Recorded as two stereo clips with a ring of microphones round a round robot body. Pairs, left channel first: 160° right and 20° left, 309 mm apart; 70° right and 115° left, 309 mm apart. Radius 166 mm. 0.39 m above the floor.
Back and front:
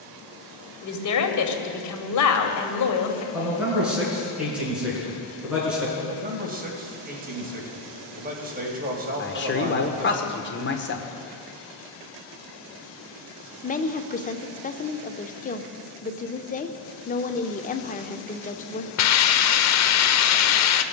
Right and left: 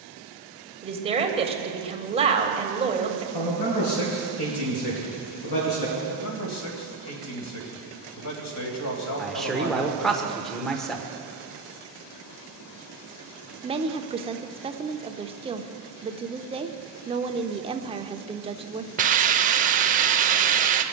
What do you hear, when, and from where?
0.8 s a woman speaking: straight behind, 1.8 m
3.3 s a man speaking: 65° right, 5.5 m
6.0 s a man speaking: 40° right, 2.5 m
9.2 s a man speaking: 155° right, 1.7 m
13.6 s a woman speaking: 165° left, 0.9 m
19.0 s a hiss: 175° left, 0.8 m